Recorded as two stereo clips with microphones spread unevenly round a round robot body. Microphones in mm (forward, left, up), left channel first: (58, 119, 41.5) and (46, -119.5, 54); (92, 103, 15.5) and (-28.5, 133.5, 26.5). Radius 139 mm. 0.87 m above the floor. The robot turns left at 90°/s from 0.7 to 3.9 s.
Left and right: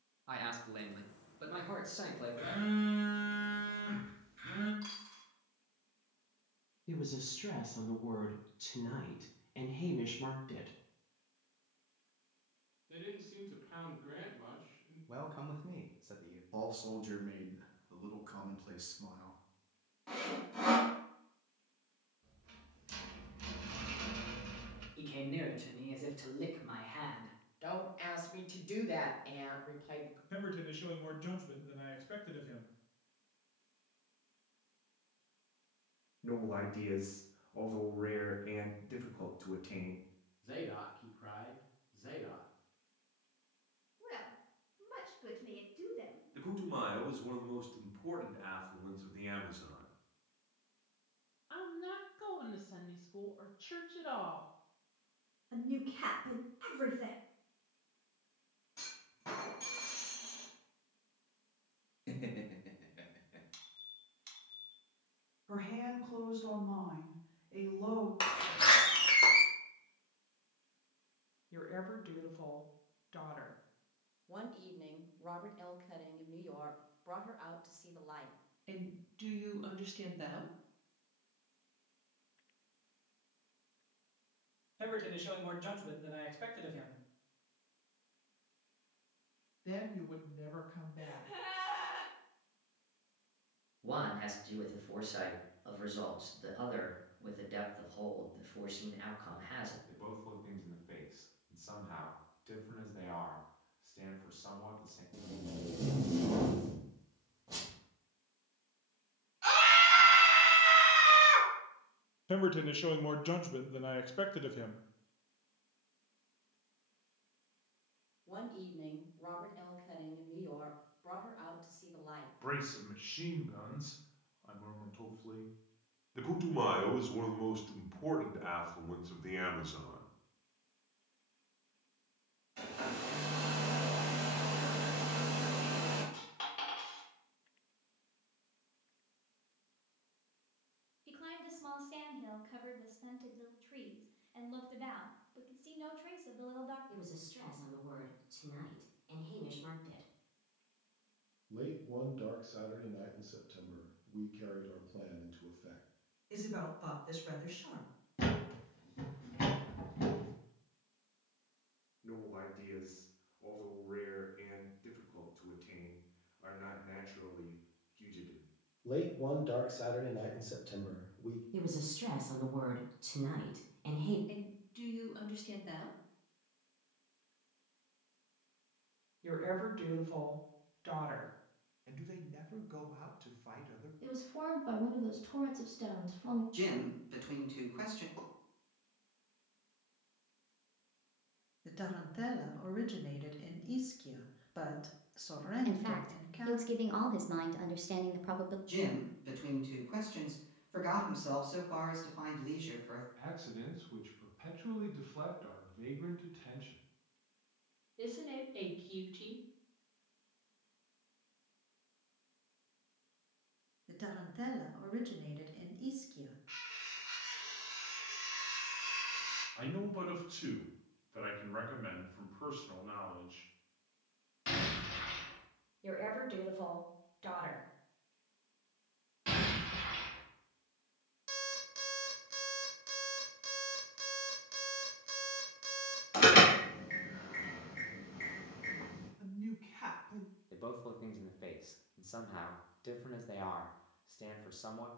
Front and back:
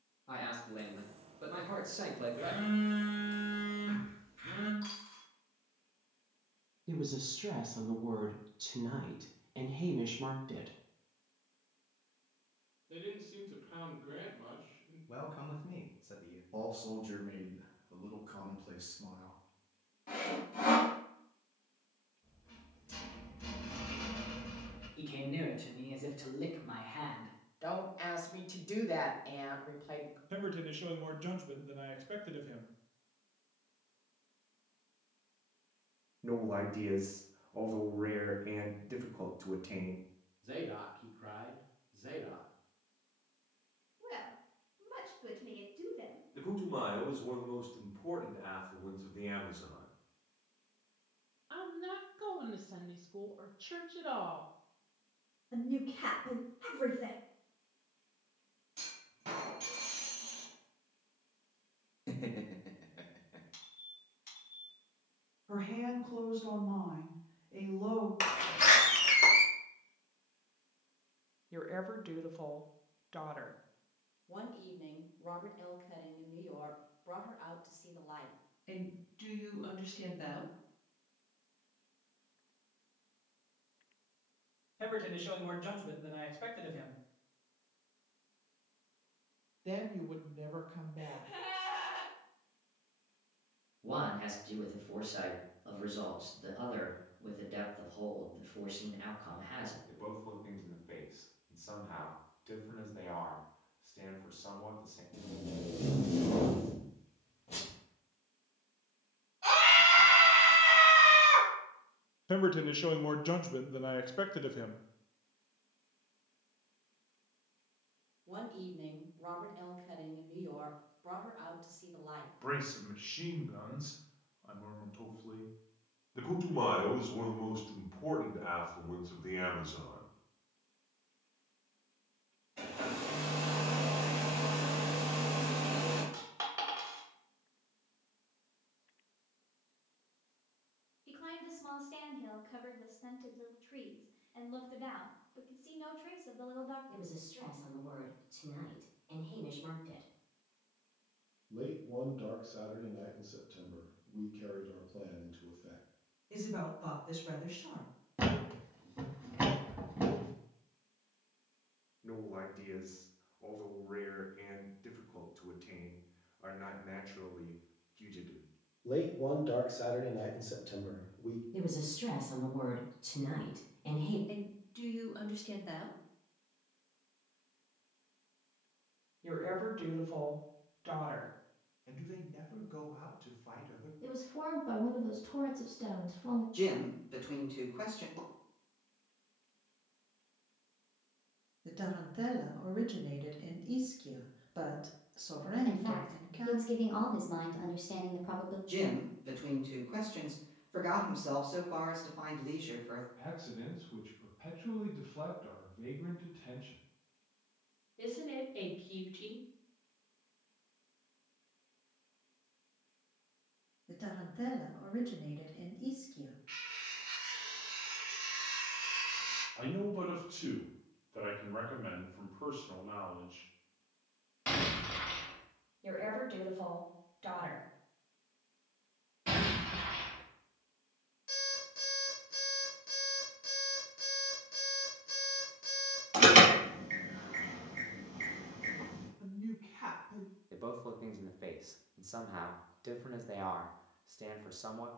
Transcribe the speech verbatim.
I asked lamely, but my heart sank like lead. There was a stress on the word tonight, and Hamish marked it. They didn't seem to pound Grant much. Well, come with me, said the youth. All soldier made the little commonplace smile. He came nearer to me as if to lick my hand. Don't ask me to do that, Aunt, replied the... Pemberton is showing more judgment than I expected of him. Noble ideas, although rare and difficult to attain. Zadok, he cried. Zadok. Well, much good may it do them. The Putumayo is one of the most important affluents of the Amazon. I'm not going to Sunday school or church at all. A new cap and everything. Her hand closed on mine. A low... Your ever dutiful daughter. One evening, Robert L. Cutting of New York brought her out to see the light. And do you understand them? Pemberton is showing more judgment than I expected of him. Then you would never come back. One has to do with the foresight of results, the other with the depth of hold the foreseen outcome has. They both look things in the face, and somehow, different as they are, stand for somewhat the same. Pemberton is showing more judgment than I expected of him. One evening, Robert L. Cutting of New York brought her out to see the light. Brace of machine guns, I murmured hopefully. The Putumayo is one of the most important affluents of the Amazon. He climbed a small sandhill covered with stunted little trees and looked about, but could see no trace of the little doctor. There was a stress on the word tonight, and Hamish marked it. Late one dark Saturday night in September, we carried our plan into effect. Isabel thought this rather sharp. Noble ideas, although rare and difficult to attain, are not naturally fugitive. Late one dark Saturday night in September, we... There was a stress on the word tonight, and Hamish... And do you understand them? Your ever dutiful daughter. And do they never go out to fight other... It was formed by one of those torrents of stones flung... Jim, between two questions... The tarantella originated in Ischia, but Sorrento in fact, and Cal... he was giving all his mind to understanding the probability... Jim, between two questions, forgot himself so far as to find leisure for... accidents which perpetually deflect our vagrant attention. Isn't it a beauty? The tarantella originated in Ischia. I know but of two that I can recommend from personal knowledge. Your ever dutiful daughter. A new cap and... They both look things in the face, and somehow, different as they are, stand for somewhat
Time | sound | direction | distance
0.3 | a man speaking | 80° right | 0.8 m
2.4 | a phone buzzing | 10° right | 1.3 m
4.8 | a dropped coin | 20° right | 1.5 m
6.9 | a woman speaking | 125° left | 0.6 m
12.9 | a man speaking | 150° right | 1.4 m
15.1 | a man speaking | 20° right | 0.6 m
16.5 | a man speaking | 140° right | 0.8 m
20.1 | sawing | straight ahead | 1.0 m
22.2 | a rattle | 85° right | 0.7 m
25.0 | a man speaking | 30° right | 1.9 m
27.6 | a woman speaking | 40° left | 1.3 m
30.3 | a man speaking | 135° left | 0.8 m
36.2 | a man speaking | 95° left | 0.8 m
40.4 | a man speaking | 160° left | 1.5 m
44.0 | a woman speaking | straight behind | 0.9 m
46.3 | a man speaking | 65° right | 1.3 m
51.5 | a woman speaking | 140° left | 0.5 m
55.5 | a woman speaking | 70° right | 0.8 m
58.8 | a clunk | 165° left | 1.1 m
62.1 | laughter | 45° left | 1.0 m
63.5 | a squeak | 40° right | 1.1 m
65.5 | a woman speaking | 140° right | 1.6 m
68.2 | a door slam | 15° left | 0.8 m
71.5 | a woman speaking | 75° left | 0.7 m
74.3 | a woman speaking | 5° right | 1.0 m
78.7 | a woman speaking | 25° right | 1.1 m
84.8 | a man speaking | 30° right | 2 m
89.7 | a woman speaking | 125° left | 0.9 m
91.0 | a gasp | 5° left | 1.2 m
93.8 | a man speaking | 145° right | 1.1 m
99.9 | a man speaking | 20° left | 1.9 m
105.1 | tape being pulled | 15° right | 1.1 m
109.4 | a scream | 120° right | 2 m
112.3 | a man speaking | 25° left | 0.5 m
118.3 | a woman speaking | 155° left | 1.2 m
122.4 | a man speaking | 30° left | 0.9 m
126.2 | a man speaking | straight ahead | 1.1 m
132.6 | a hair dryer | 110° right | 1.9 m
136.1 | a dropped coin | 130° left | 0.7 m
141.1 | a woman speaking | 30° right | 1.1 m
146.9 | a woman speaking | 120° right | 1.8 m
151.5 | a man speaking | 120° right | 0.6 m
156.3 | a woman speaking | 120° right | 1.8 m
158.2 | a thud | 115° left | 0.8 m
162.0 | a man speaking | 40° left | 1.5 m
168.8 | a man speaking | 20° left | 1.7 m
171.5 | a woman speaking | 70° right | 0.7 m
174.3 | a woman speaking | 40° left | 1.3 m
179.2 | a woman speaking | 140° right | 1.3 m
181.9 | a man speaking | 40° right | 0.9 m
184.0 | a woman speaking | 90° right | 1.0 m
186.5 | a man speaking | 90° right | 1.4 m
188.2 | a pop | 175° left | 1.7 m
191.7 | a woman speaking | 170° left | 0.8 m
195.7 | a woman speaking | 55° right | 0.6 m
198.7 | a man speaking | 155° right | 1.7 m
203.2 | a man speaking | 80° right | 0.9 m
208.0 | a woman speaking | 20° right | 1.8 m
213.9 | a woman speaking | 75° right | 1.0 m
216.5 | cutlery clinking | 175° right | 0.5 m
219.6 | a man speaking | 140° right | 1.7 m
224.5 | an explosion | 55° left | 1.5 m
225.8 | a woman speaking | 155° right | 1.6 m
229.3 | an explosion | 140° right | 2.0 m
231.3 | an alarm clock | 50° right | 0.8 m
236.1 | an alarm | 140° left | 1.3 m
239.2 | a woman speaking | 150° right | 2 m
240.5 | a man speaking | 135° left | 0.6 m